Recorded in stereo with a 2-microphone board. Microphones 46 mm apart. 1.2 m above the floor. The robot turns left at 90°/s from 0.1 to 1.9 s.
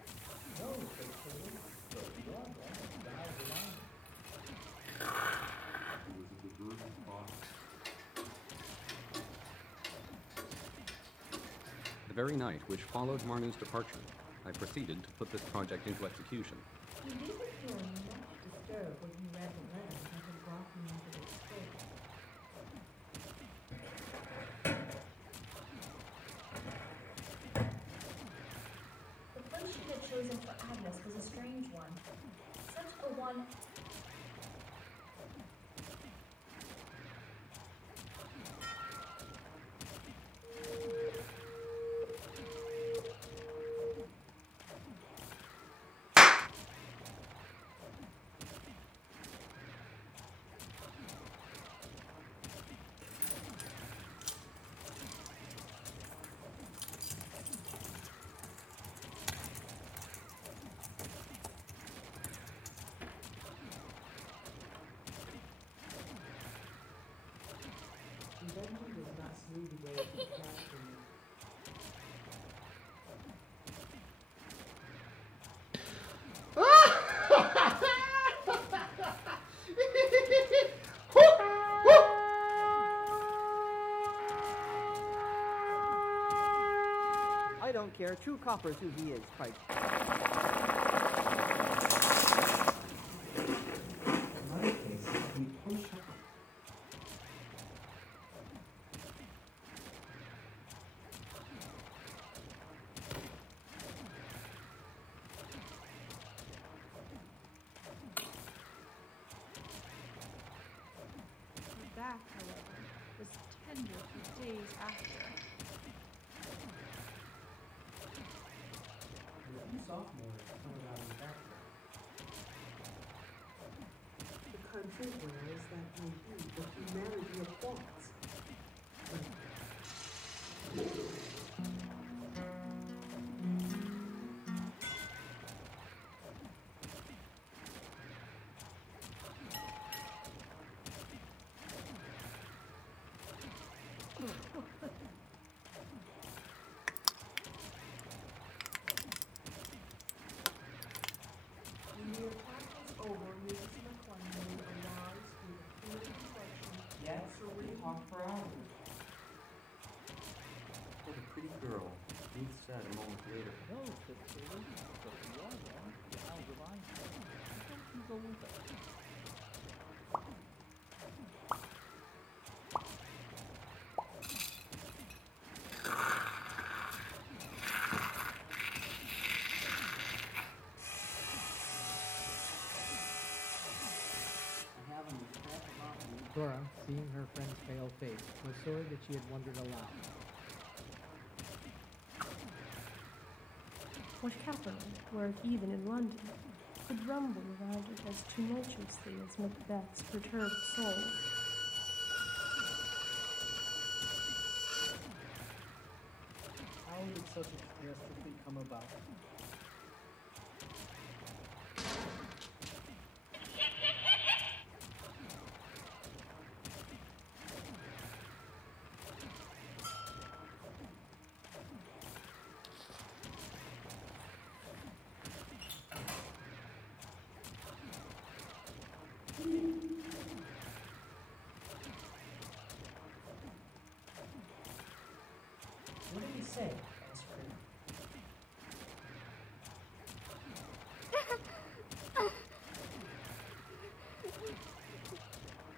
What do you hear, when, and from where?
0.5 s a man speaking: 170° right, 6.5 m; by 3.9 s 65° left, 6.5 m
3.4 s a crack: 35° left (ahead or behind), 4.5 m
6.1 s a man speaking: 70° right (ahead or behind), 2.5 m
7.4 s ticking: centre (ahead or behind), 1.4 m
12.1 s a man speaking: 20° right (ahead or behind), 0.5 m
17.0 s a woman speaking: 40° right (ahead or behind), 5.5 m
23.7 s a cupboard door: 60° left (ahead or behind), 0.9 m
29.4 s a woman speaking: 60° right (ahead or behind), 8 m
33.6 s keys jangling: 5° left (ahead or behind), 2.5 m
38.6 s dishes clattering: 40° right (ahead or behind), 9 m
40.4 s an alarm: 75° left (ahead or behind), 4 m
46.2 s a clap: 15° right (ahead or behind), 0.6 m
53.0 s keys jangling: 15° right (ahead or behind), 1.1 m
56.8 s typing on a keyboard: 5° right (ahead or behind), 3.5 m
63.0 s a sliding door: 40° right (ahead or behind), 0.9 m
68.4 s a woman speaking: 15° left (ahead or behind), 4.5 m
70.0 s a giggle: 35° right (ahead or behind), 1.6 m
75.7 s laughter: 25° right (ahead or behind), 1.1 m
81.4 s a trumpet: 15° right (ahead or behind), 4.5 m
87.6 s a man speaking: 55° left (ahead or behind), 0.7 m
89.7 s boiling: 35° left (ahead or behind), 0.8 m
91.7 s chewing: 70° left (ahead or behind), 0.8 m
94.4 s a man speaking: 85° right, 7 m
96.1 s a thud: 70° right (ahead or behind), 8 m
103.1 s an explosion: 30° right (ahead or behind), 1.4 m
108.2 s breaking glass: 45° left (ahead or behind), 5 m
111.8 s a woman speaking: 30° left (ahead or behind), 1.3 m
114.9 s tapping: 80° left, 9 m
119.4 s a man speaking: 70° right (ahead or behind), 7.5 m
124.5 s a woman speaking: 85° right, 4 m
129.8 s a toilet flushing: 10° right (ahead or behind), 7 m
131.6 s a guitar: 20° left (ahead or behind), 0.9 m
134.8 s dishes clattering: 80° right, 8 m
139.5 s a bell: 50° right (ahead or behind), 3 m
144.2 s a giggle: 25° right (ahead or behind), 0.9 m
146.9 s crushing: 10° right (ahead or behind), 0.5 m
151.9 s a woman speaking: 55° right (ahead or behind), 6 m
157.0 s a woman speaking: 40° left (ahead or behind), 8.5 m
161.1 s a man speaking: 85° right, 3 m
163.6 s a man speaking: 35° right (ahead or behind), 1.7 m
170.1 s a pop: 10° right (ahead or behind), 0.9 m
174.2 s a crack: 5° left (ahead or behind), 4 m
180.8 s hammering: 75° left (ahead or behind), 2 m
184.7 s a man speaking: 80° right, 3.5 m
186.3 s a man speaking: 30° left (ahead or behind), 1.0 m
192.2 s a whoosh: 40° right (ahead or behind), 0.9 m
194.2 s a woman speaking: 50° left (ahead or behind), 1.7 m
200.4 s a violin: 10° left (ahead or behind), 2.5 m
206.9 s a man speaking: 85° left, 2 m
211.8 s a gunshot: 5° right (ahead or behind), 1.6 m
213.3 s laughter: 40° left (ahead or behind), 0.6 m
219.8 s a bell: 55° right (ahead or behind), 7.5 m
222.6 s footsteps: centre (ahead or behind), 1.6 m; by 225.5 s 45° right (ahead or behind), 5 m
225.6 s a door slam: 35° right (ahead or behind), 4.5 m
229.4 s a shout: 45° right (ahead or behind), 4.5 m
236.1 s a man speaking: 70° right (ahead or behind), 6 m
241.1 s a gasp: 35° left (ahead or behind), 0.5 m